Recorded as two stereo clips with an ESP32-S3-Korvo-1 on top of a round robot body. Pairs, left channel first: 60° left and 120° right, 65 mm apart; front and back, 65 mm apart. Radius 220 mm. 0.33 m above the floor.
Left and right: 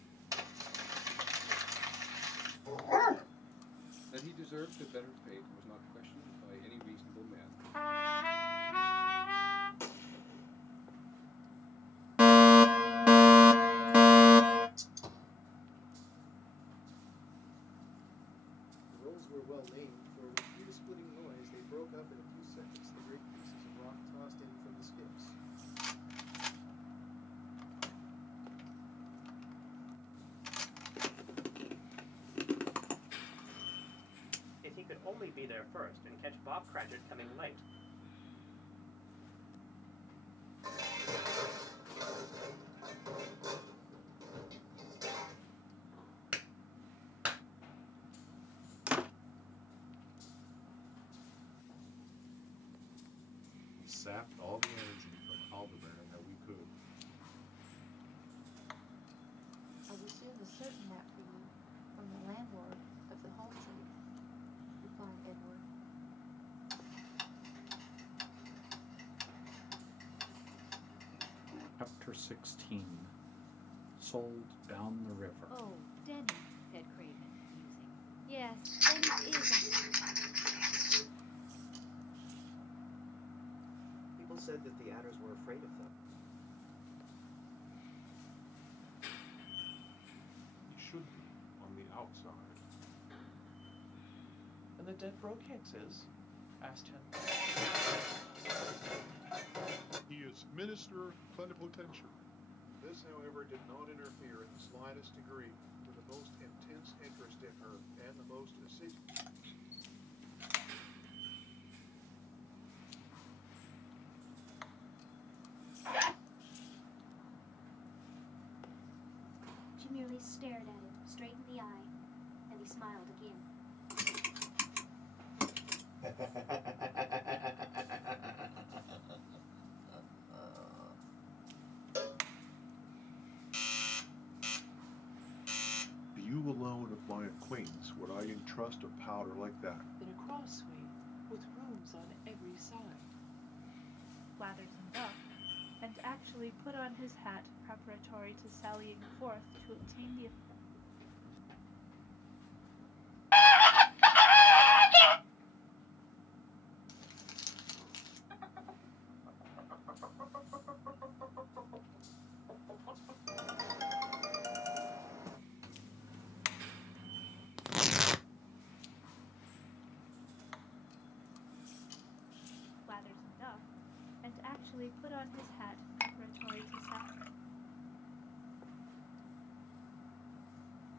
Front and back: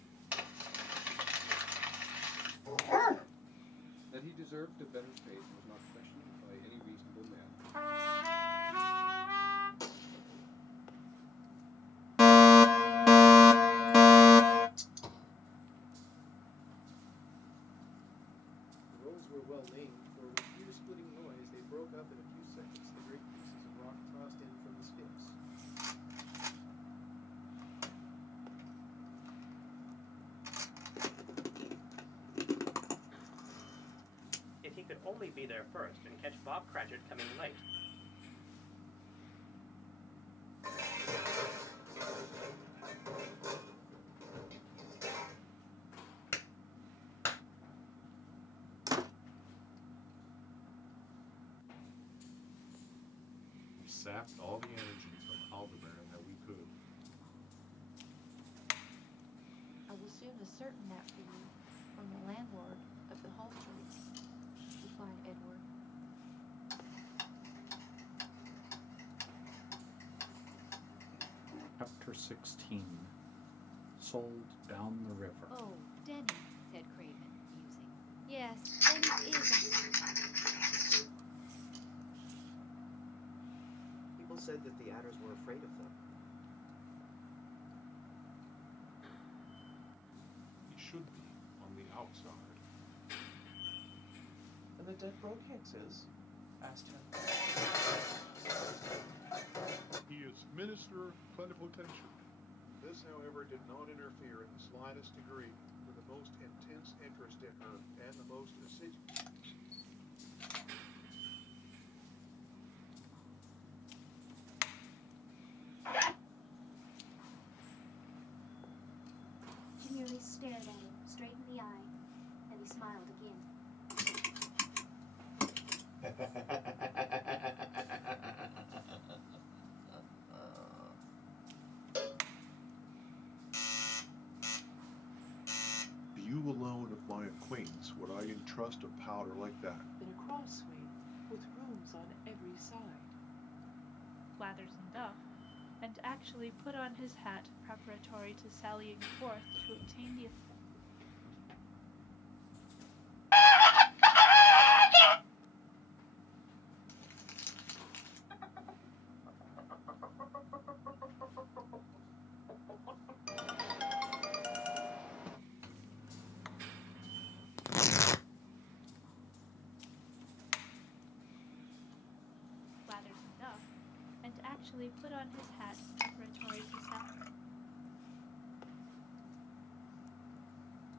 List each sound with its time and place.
0.3 s crumpling: 115° right, 2.5 m
2.7 s a dog barking: 40° left, 1.2 m
4.1 s a man speaking: 155° left, 1.2 m
7.7 s a trumpet: 130° left, 1.1 m
9.8 s a gunshot: 10° left, 1.1 m
12.2 s a fire alarm: 90° right, 2 m
14.8 s a gunshot: 100° right, 2.5 m
18.9 s a man speaking: 50° left, 1.4 m
25.8 s a rattle: 140° left, 1.1 m
31.0 s chewing: 5° right, 1.1 m
34.6 s a man speaking: 110° right, 2 m
40.6 s dishes clattering: 130° right, 1.3 m
46.3 s a clap: 55° right, 2.5 m
48.9 s a door slam: 170° left, 0.9 m
53.8 s a man speaking: 110° right, 2.5 m
59.9 s a woman speaking: 105° right, 1.5 m
66.7 s ticking: 25° right, 1.9 m
71.8 s a man speaking: 155° right, 1.0 m
75.5 s a woman speaking: 85° left, 0.8 m
78.7 s scissors: 50° right, 1.2 m
84.2 s a man speaking: 65° right, 2 m
90.7 s a man speaking: 105° left, 1.2 m
94.8 s a woman speaking: 170° left, 1.4 m
97.1 s dishes clattering: 40° right, 1.6 m
100.1 s a man speaking: 165° left, 0.9 m
102.8 s a man speaking: 65° right, 2.5 m
109.1 s a camera shutter: 70° right, 1.3 m
115.8 s a zipper: 60° right, 2.5 m
119.8 s a woman speaking: 50° right, 2 m
123.9 s typing on a keyboard: 65° right, 2.5 m
126.0 s laughter: 110° right, 2.5 m
131.9 s a cowbell: 135° right, 1.4 m
133.5 s a doorbell: 15° right, 1.5 m
136.2 s a man speaking: 105° left, 1.2 m
140.0 s a woman speaking: 55° right, 1.8 m
144.4 s a woman speaking: 110° right, 1.2 m
149.3 s running footsteps: 170° left, 0.9 m; by 153.2 s 70° right, 1.4 m
153.3 s a scream: 15° left, 1.3 m
156.9 s crumpling: 60° left, 0.6 m
158.3 s laughter: 60° right, 2.5 m
163.3 s a ringtone: 110° right, 1.0 m
165.6 s a microwave: 135° right, 0.9 m
167.6 s tearing paper: 40° right, 0.5 m
172.9 s a woman speaking: 90° left, 1.0 m
176.0 s a clink: 15° left, 0.8 m